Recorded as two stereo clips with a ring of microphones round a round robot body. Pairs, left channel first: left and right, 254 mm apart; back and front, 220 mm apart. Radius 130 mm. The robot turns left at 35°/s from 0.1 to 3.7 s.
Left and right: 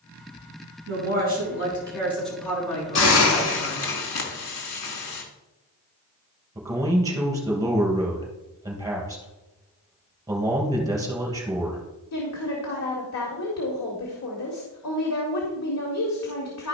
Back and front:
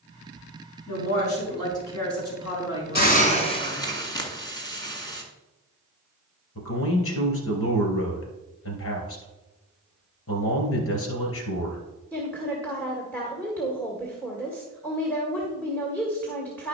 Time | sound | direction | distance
0.9 | a woman speaking | 130° right | 4 m
3.0 | a hiss | 135° left | 1.9 m
6.5 | a man speaking | 165° right | 2.5 m
12.1 | a woman speaking | 100° left | 1.8 m